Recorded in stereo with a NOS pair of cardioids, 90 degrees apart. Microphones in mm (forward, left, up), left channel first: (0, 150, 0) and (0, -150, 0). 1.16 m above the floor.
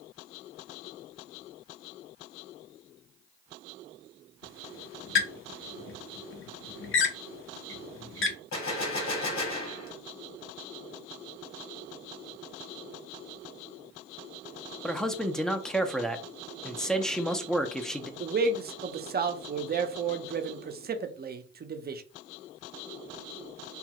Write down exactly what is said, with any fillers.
But her husband did not care for that, and said she must work if she did. The Whigs of the South were therefore driven precipitately to division.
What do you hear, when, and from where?
4.4 s a squeak: 45° left, 0.7 m
8.5 s a gunshot: 60° left, 1.4 m
14.8 s a man speaking: straight ahead, 0.5 m
18.2 s a man speaking: 30° right, 0.6 m